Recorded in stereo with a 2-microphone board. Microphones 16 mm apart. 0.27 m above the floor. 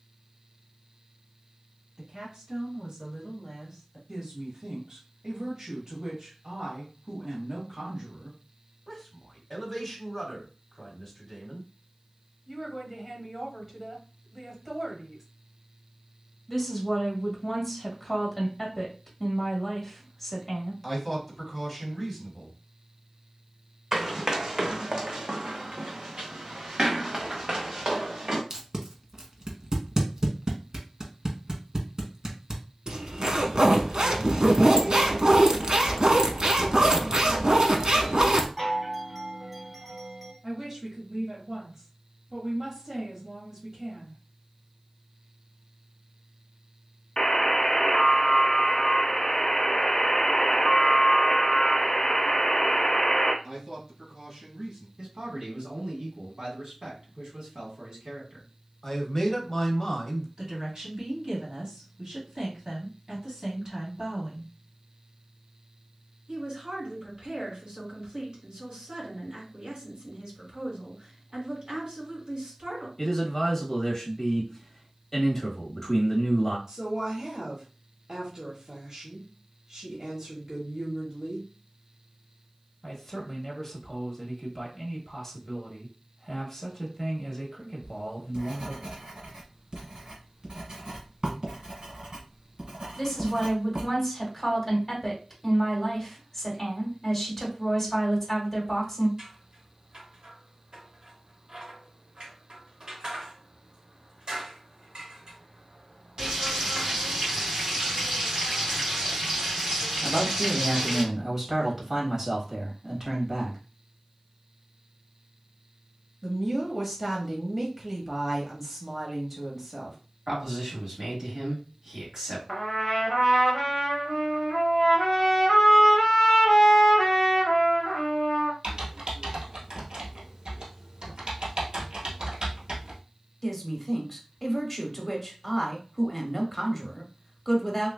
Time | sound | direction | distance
2.0 | a woman speaking | 50° right (ahead or behind) | 1.9 m
4.1 | a woman speaking | 30° right (ahead or behind) | 1.4 m
8.9 | a man speaking | centre (ahead or behind) | 1.6 m
12.5 | a woman speaking | 5° right (ahead or behind) | 1.2 m
16.5 | a woman speaking | 15° left (ahead or behind) | 1.5 m
20.8 | a man speaking | 15° right (ahead or behind) | 1.4 m
23.9 | running footsteps | 25° right (ahead or behind) | 0.8 m
28.5 | tape being pulled | 45° right (ahead or behind) | 0.8 m
32.9 | a zipper | 50° right (ahead or behind) | 0.6 m
38.6 | a chime | 15° right (ahead or behind) | 1.2 m
40.4 | a woman speaking | 20° right (ahead or behind) | 1.6 m
47.2 | a buzzer | 45° left (ahead or behind) | 0.7 m
53.4 | a man speaking | 35° right (ahead or behind) | 2 m
55.0 | a man speaking | 60° right (ahead or behind) | 1.8 m
58.8 | a man speaking | 30° left (ahead or behind) | 1.0 m
60.4 | a woman speaking | 50° right (ahead or behind) | 2 m
66.3 | a woman speaking | 55° right (ahead or behind) | 2.5 m
73.0 | a man speaking | 25° left (ahead or behind) | 1.1 m
76.7 | a woman speaking | 35° right (ahead or behind) | 1.1 m
82.8 | a man speaking | 5° left (ahead or behind) | 1.0 m
87.8 | writing | 50° right (ahead or behind) | 1.5 m
93.0 | a woman speaking | centre (ahead or behind) | 1.6 m
99.2 | scissors | 60° right (ahead or behind) | 2 m
106.2 | frying | 55° right (ahead or behind) | 2.5 m
110.0 | a man speaking | 30° right (ahead or behind) | 1.3 m
116.2 | a woman speaking | 15° right (ahead or behind) | 1.1 m
120.3 | a man speaking | 35° right (ahead or behind) | 2.0 m
122.5 | a trumpet | 10° left (ahead or behind) | 0.8 m
128.6 | typing on a keyboard | 75° right (ahead or behind) | 1.4 m
133.4 | a woman speaking | 15° left (ahead or behind) | 0.9 m